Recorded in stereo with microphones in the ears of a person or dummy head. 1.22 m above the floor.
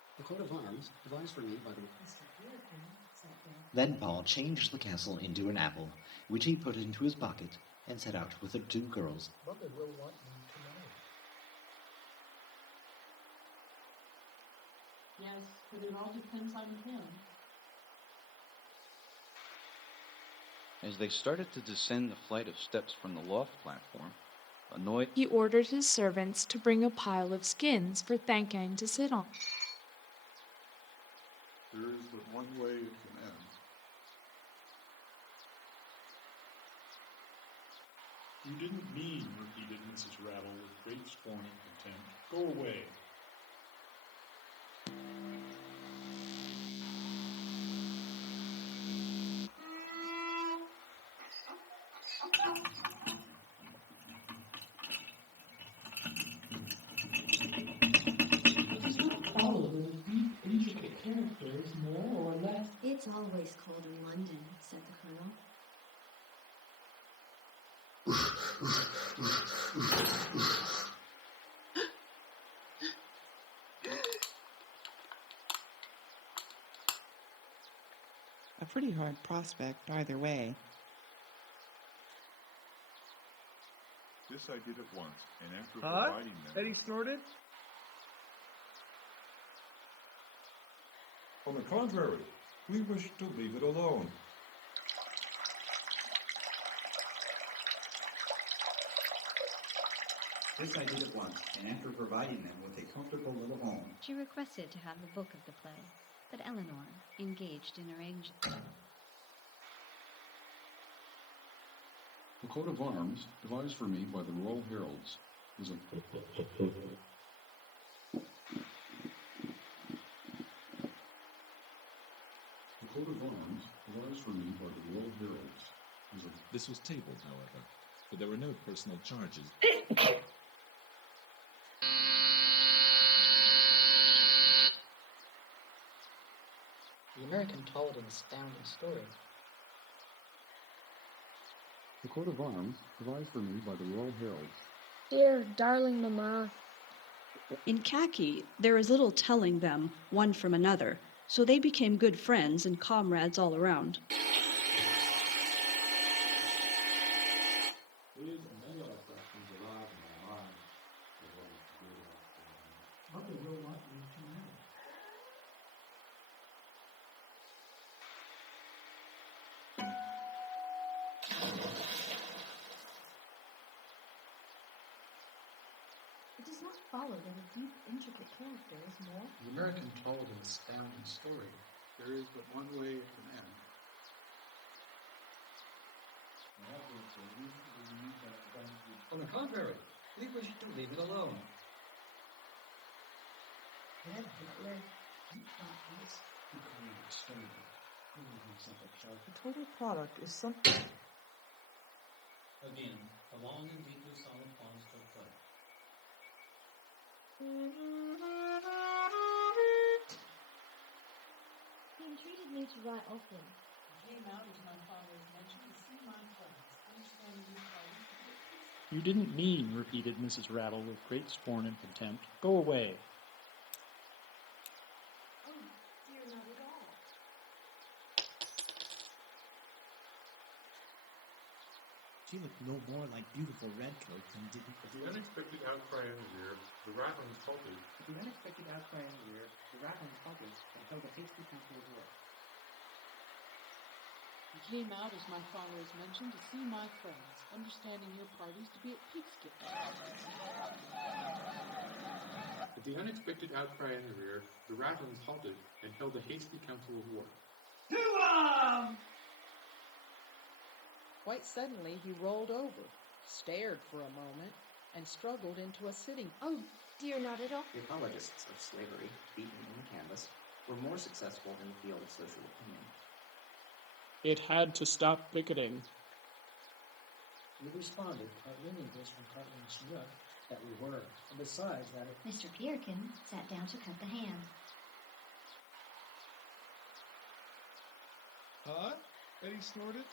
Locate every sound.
0.2 s a man speaking: 65° left (ahead or behind), 2.5 m
2.0 s a woman speaking: 15° right (ahead or behind), 6 m
3.7 s a man speaking: 25° left (ahead or behind), 1.9 m
9.4 s a man speaking: 35° left (ahead or behind), 4 m
15.2 s a woman speaking: 25° right (ahead or behind), 9 m
20.8 s a man speaking: centre (ahead or behind), 0.7 m
25.2 s a woman speaking: 5° left (ahead or behind), 0.5 m
29.3 s dishes clattering: 60° right (ahead or behind), 7.5 m
31.7 s a man speaking: 55° left (ahead or behind), 2 m
38.4 s a man speaking: 40° left (ahead or behind), 3.5 m
44.9 s a microwave: 35° left (ahead or behind), 0.6 m
49.6 s a shout: 55° right (ahead or behind), 5 m
52.3 s a rattle: 5° right (ahead or behind), 2 m
58.7 s a woman speaking: 30° right (ahead or behind), 7.5 m
62.8 s a woman speaking: 70° right (ahead or behind), 2.5 m
68.1 s breathing: 25° right (ahead or behind), 7.5 m
69.9 s a gunshot: 5° right (ahead or behind), 3 m
71.8 s a gasp: 10° left (ahead or behind), 0.5 m
73.8 s crushing: 20° left (ahead or behind), 0.7 m
78.6 s a woman speaking: 35° right (ahead or behind), 0.5 m
84.3 s a man speaking: 15° left (ahead or behind), 2.0 m
85.8 s a woman speaking: 10° right (ahead or behind), 1.1 m
91.5 s a man speaking: 45° left (ahead or behind), 2 m
94.8 s a running tap: 40° right (ahead or behind), 1.4 m
100.6 s a man speaking: 50° right (ahead or behind), 6.5 m
104.0 s a woman speaking: 5° left (ahead or behind), 1.2 m
108.4 s a door slam: 65° right (ahead or behind), 8 m
112.4 s a man speaking: 10° right (ahead or behind), 2.5 m
115.9 s laughter: 40° right (ahead or behind), 0.8 m
118.1 s tapping: 15° right (ahead or behind), 0.5 m
122.8 s a man speaking: 65° right (ahead or behind), 4.5 m
126.5 s a man speaking: 60° left (ahead or behind), 1.0 m
129.6 s a sneeze: 30° right (ahead or behind), 1.1 m
131.8 s a buzzer: 50° right (ahead or behind), 1.2 m
137.2 s a man speaking: 35° left (ahead or behind), 3.5 m
142.0 s a man speaking: 25° right (ahead or behind), 0.8 m
145.1 s a woman speaking: 20° right (ahead or behind), 0.6 m
147.7 s a woman speaking: 45° left (ahead or behind), 0.7 m
154.1 s a blender: 45° right (ahead or behind), 2 m
158.2 s a man speaking: 25° right (ahead or behind), 9.5 m
163.1 s a man speaking: 15° right (ahead or behind), 9 m
164.7 s a squeak: 35° left (ahead or behind), 6 m
169.8 s a guitar: 5° left (ahead or behind), 4 m
171.2 s a splash: 35° right (ahead or behind), 3 m
176.4 s a woman speaking: 15° left (ahead or behind), 2.5 m
179.4 s a man speaking: 75° right (ahead or behind), 5.5 m
182.0 s a man speaking: 65° right (ahead or behind), 3 m
186.6 s a man speaking: 5° right (ahead or behind), 8 m
189.1 s a man speaking: 65° right (ahead or behind), 4.5 m
194.0 s a man speaking: 10° right (ahead or behind), 5 m
199.3 s a woman speaking: 15° left (ahead or behind), 1.3 m
200.6 s a gunshot: 55° right (ahead or behind), 4 m
202.6 s a man speaking: 30° right (ahead or behind), 7.5 m
207.4 s a flute: 70° left (ahead or behind), 1.3 m
210.1 s a microwave: 55° right (ahead or behind), 5.5 m
212.0 s a woman speaking: 25° right (ahead or behind), 1.6 m
213.9 s a woman speaking: 25° left (ahead or behind), 6.5 m
218.9 s a man speaking: 20° left (ahead or behind), 0.9 m
223.7 s scissors: 40° left (ahead or behind), 1.6 m
225.4 s a woman speaking: 45° left (ahead or behind), 3.5 m
228.2 s a dropped coin: 30° right (ahead or behind), 1.0 m
232.3 s a man speaking: 60° right (ahead or behind), 1.2 m
234.8 s a man speaking: 75° right (ahead or behind), 4.5 m
238.0 s a man speaking: 45° right (ahead or behind), 1.8 m
244.5 s a woman speaking: 25° right (ahead or behind), 2 m
249.6 s a bird: 5° right (ahead or behind), 3.5 m
252.8 s a man speaking: 70° right (ahead or behind), 4 m
257.9 s a shout: 50° right (ahead or behind), 8.5 m
261.3 s a woman speaking: 25° left (ahead or behind), 0.9 m
266.4 s a woman speaking: centre (ahead or behind), 1.2 m
267.7 s a man speaking: 55° left (ahead or behind), 3.5 m
274.2 s a woman speaking: 35° right (ahead or behind), 0.6 m
277.6 s a man speaking: 20° left (ahead or behind), 3.5 m
282.2 s a woman speaking: 5° right (ahead or behind), 3 m
288.6 s a woman speaking: 45° left (ahead or behind), 1.0 m